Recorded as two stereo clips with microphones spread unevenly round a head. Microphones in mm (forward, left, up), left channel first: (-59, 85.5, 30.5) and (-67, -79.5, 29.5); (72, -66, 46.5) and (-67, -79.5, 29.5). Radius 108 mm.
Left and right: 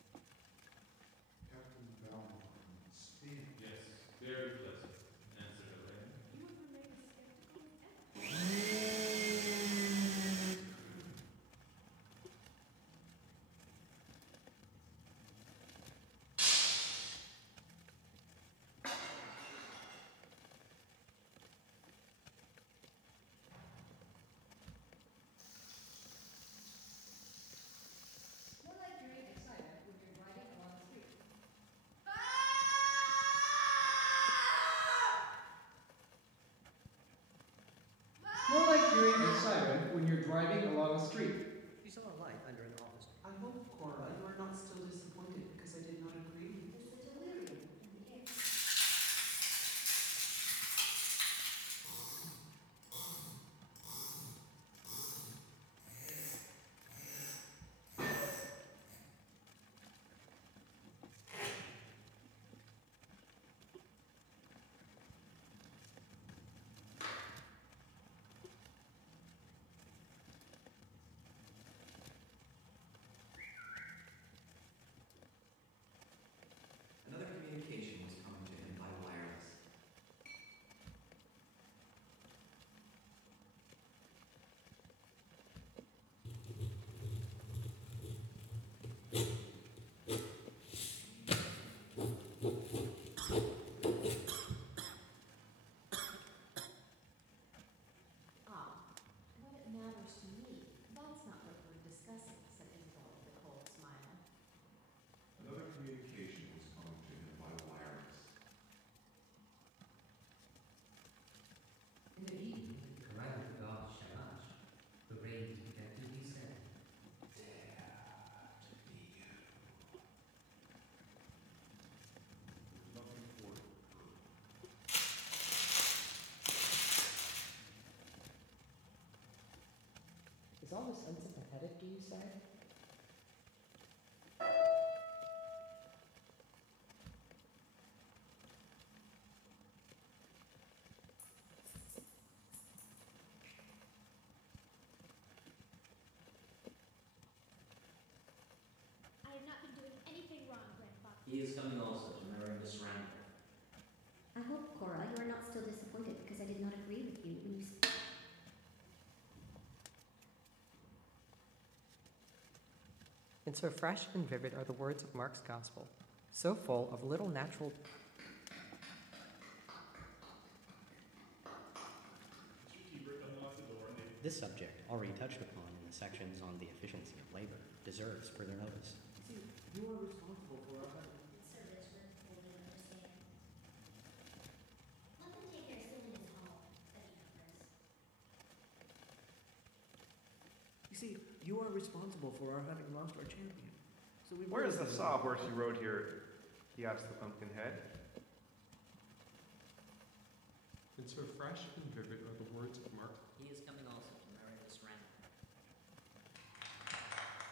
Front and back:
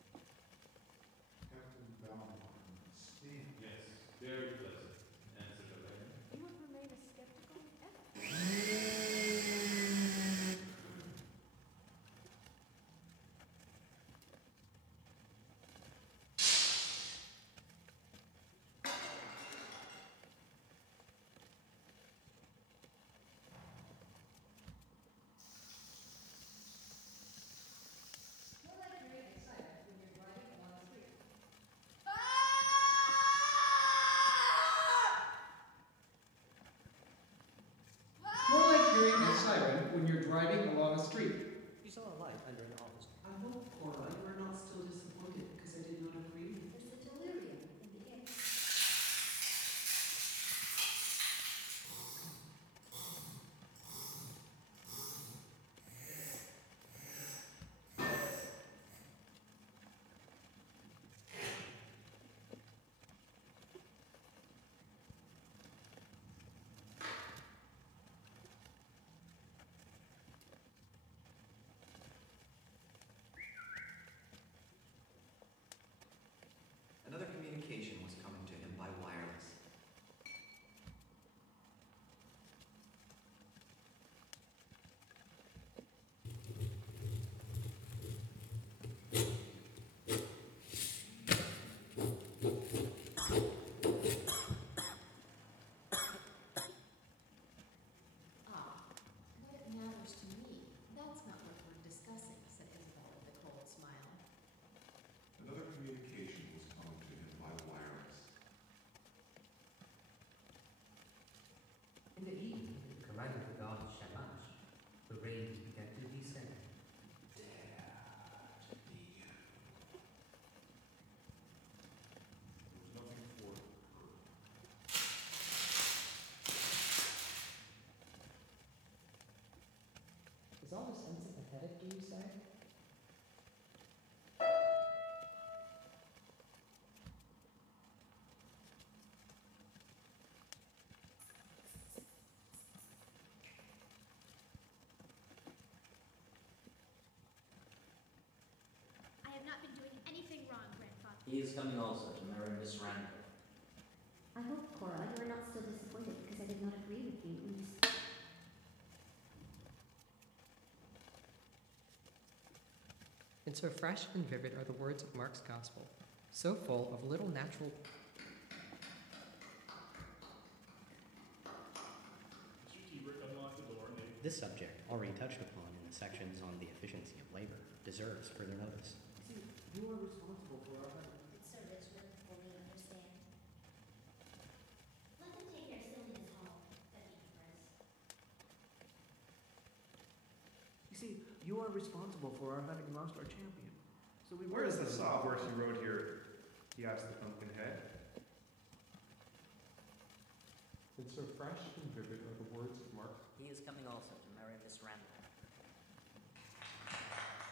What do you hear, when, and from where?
1.5 s a man speaking: 85° left, 4.5 m; by 3.4 s 115° left, 5.5 m
3.5 s a man speaking: 90° left, 2.5 m
6.3 s a woman speaking: 65° right, 1.2 m
8.2 s a blender: 145° right, 0.7 m
10.7 s throat clearing: 45° right, 2.5 m
16.4 s breaking glass: 175° right, 3 m
18.8 s breaking glass: 5° left, 2.5 m
23.5 s an explosion: 120° left, 5 m
25.4 s frying: 50° left, 1.4 m
28.6 s a woman speaking: 130° left, 1.6 m
32.1 s a shout: 55° right, 2 m
38.5 s a woman speaking: straight ahead, 2 m
41.8 s a man speaking: 125° right, 1.2 m
43.2 s a woman speaking: 160° right, 4 m
46.7 s a woman speaking: 45° right, 5.5 m
48.3 s a crack: 150° left, 5.5 m
51.8 s cutlery clinking: 135° left, 3 m
58.0 s a gunshot: 5° left, 4.5 m
61.3 s tape being pulled: 165° left, 2.5 m
67.0 s a clap: 135° left, 2.5 m
73.4 s a bird: 25° left, 1.2 m
77.0 s a man speaking: 85° right, 5 m
80.2 s a clink: 30° left, 1.4 m
86.2 s writing: 30° left, 0.5 m
93.2 s a cough: 70° right, 0.6 m
98.5 s a woman speaking: 15° right, 1.5 m
105.4 s a man speaking: 5° right, 5.5 m
112.2 s a man speaking: 65° right, 4.5 m
117.3 s whispering: 125° right, 3.5 m
122.7 s a man speaking: 20° right, 1.7 m
124.9 s crumpling: 135° left, 1.2 m
130.6 s a man speaking: 135° left, 0.9 m
134.4 s a piano: 35° right, 5 m
141.2 s scissors: 105° left, 3.5 m
143.4 s a finger snap: 40° right, 3.5 m
149.2 s a woman speaking: 15° left, 0.6 m
151.3 s a man speaking: 60° right, 1.7 m
154.3 s a woman speaking: 115° left, 0.9 m
157.8 s a snare drum: 100° right, 0.8 m
159.3 s breathing: 170° right, 2 m
163.5 s a man speaking: 170° right, 0.5 m
167.8 s a clap: 10° right, 3 m
172.6 s a man speaking: 120° right, 2 m
174.2 s a man speaking: 145° right, 0.9 m
179.2 s a man speaking: 145° right, 1.1 m
181.3 s a woman speaking: 60° right, 2.5 m
185.2 s a woman speaking: 115° left, 5 m
190.9 s a man speaking: 100° left, 0.7 m
194.5 s a man speaking: 175° right, 1.3 m
201.0 s a man speaking: 85° left, 1.0 m
203.4 s a man speaking: 70° right, 1.1 m
206.3 s a clap: 85° left, 1.5 m